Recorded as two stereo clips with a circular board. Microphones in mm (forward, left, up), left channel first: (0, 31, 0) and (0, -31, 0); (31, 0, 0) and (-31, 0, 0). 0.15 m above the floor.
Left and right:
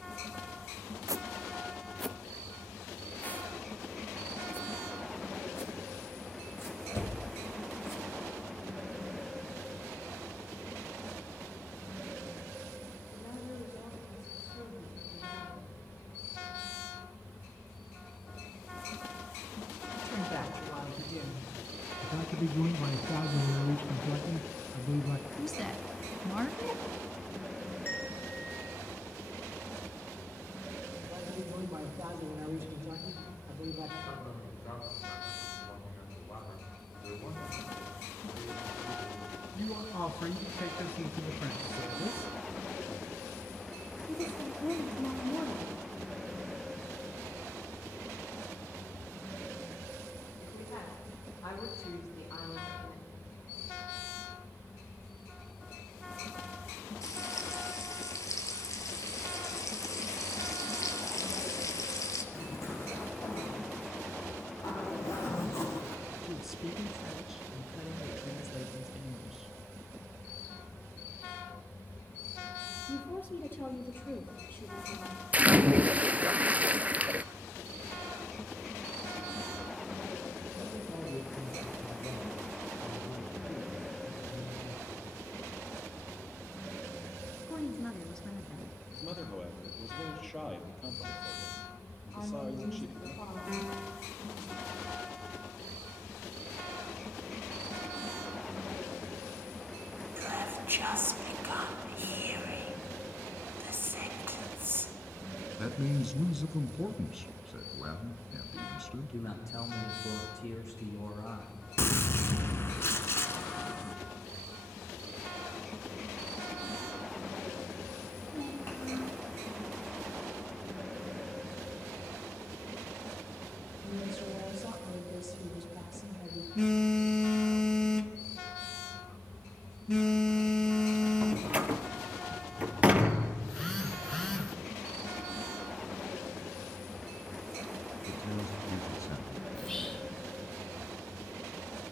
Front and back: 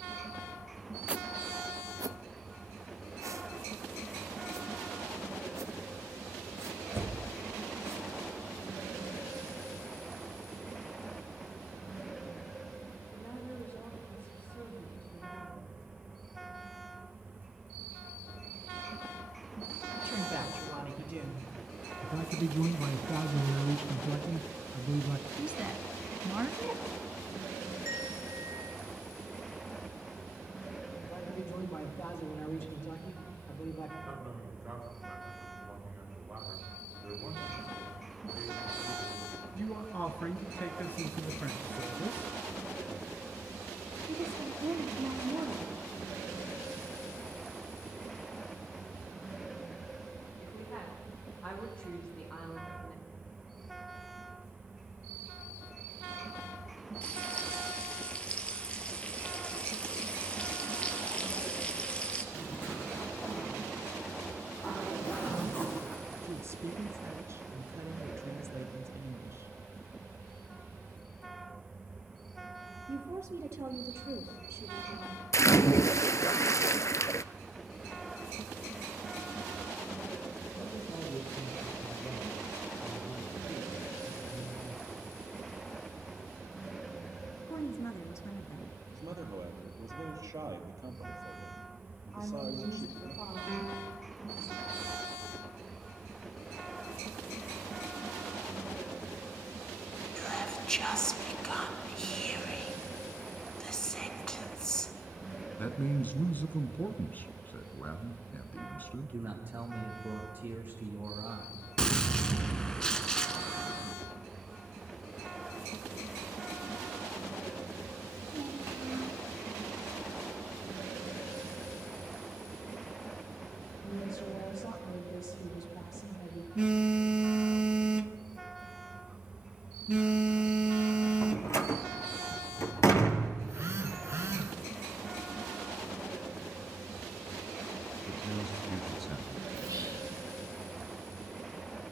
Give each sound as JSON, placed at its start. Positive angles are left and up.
{"t": 1.1, "sound": "footsteps", "azimuth_deg": -105, "distance_m": 0.6}
{"t": 6.9, "sound": "a door slam", "azimuth_deg": 130, "distance_m": 3.5}
{"t": 13.1, "sound": "a woman speaking", "azimuth_deg": 65, "distance_m": 7.0}
{"t": 20.0, "sound": "a man speaking", "azimuth_deg": 120, "distance_m": 4.0}
{"t": 22.0, "sound": "a man speaking", "azimuth_deg": 105, "distance_m": 1.5}
{"t": 25.4, "sound": "a woman speaking", "azimuth_deg": 170, "distance_m": 1.0}
{"t": 27.9, "sound": "a bell", "azimuth_deg": 145, "distance_m": 4.0}
{"t": 31.0, "sound": "a man speaking", "azimuth_deg": -45, "distance_m": 7.0}
{"t": 34.0, "sound": "a man speaking", "azimuth_deg": 100, "distance_m": 10.0}
{"t": 39.5, "sound": "a man speaking", "azimuth_deg": 50, "distance_m": 2.5}
{"t": 44.1, "sound": "a woman speaking", "azimuth_deg": 160, "distance_m": 5.0}
{"t": 50.4, "sound": "a woman speaking", "azimuth_deg": 75, "distance_m": 8.5}
{"t": 57.0, "sound": "frying", "azimuth_deg": 70, "distance_m": 2.5}
{"t": 62.3, "sound": "a zipper", "azimuth_deg": 65, "distance_m": 8.0}
{"t": 66.2, "sound": "a woman speaking", "azimuth_deg": -170, "distance_m": 1.6}
{"t": 72.9, "sound": "a woman speaking", "azimuth_deg": 145, "distance_m": 4.0}
{"t": 75.3, "sound": "a splash", "azimuth_deg": -25, "distance_m": 0.7}
{"t": 80.5, "sound": "a man speaking", "azimuth_deg": 40, "distance_m": 4.5}
{"t": 87.5, "sound": "a woman speaking", "azimuth_deg": 15, "distance_m": 2.0}
{"t": 88.9, "sound": "a man speaking", "azimuth_deg": 180, "distance_m": 3.0}
{"t": 92.1, "sound": "a woman speaking", "azimuth_deg": 80, "distance_m": 8.5}
{"t": 93.5, "sound": "a piano", "azimuth_deg": -60, "distance_m": 1.1}
{"t": 100.2, "sound": "whispering", "azimuth_deg": -70, "distance_m": 1.3}
{"t": 105.6, "sound": "a man speaking", "azimuth_deg": -10, "distance_m": 1.6}
{"t": 109.1, "sound": "a man speaking", "azimuth_deg": 125, "distance_m": 7.0}
{"t": 111.8, "sound": "a gunshot", "azimuth_deg": 75, "distance_m": 1.2}
{"t": 118.1, "sound": "a child speaking", "azimuth_deg": 140, "distance_m": 4.5}
{"t": 123.8, "sound": "a woman speaking", "azimuth_deg": 0, "distance_m": 5.5}
{"t": 126.5, "sound": "a phone buzzing", "azimuth_deg": 145, "distance_m": 1.2}
{"t": 131.2, "sound": "a door slam", "azimuth_deg": -25, "distance_m": 3.0}
{"t": 133.4, "sound": "a phone buzzing", "azimuth_deg": 170, "distance_m": 2.5}
{"t": 138.1, "sound": "a man speaking", "azimuth_deg": 95, "distance_m": 2.5}
{"t": 139.5, "sound": "whispering", "azimuth_deg": 165, "distance_m": 5.0}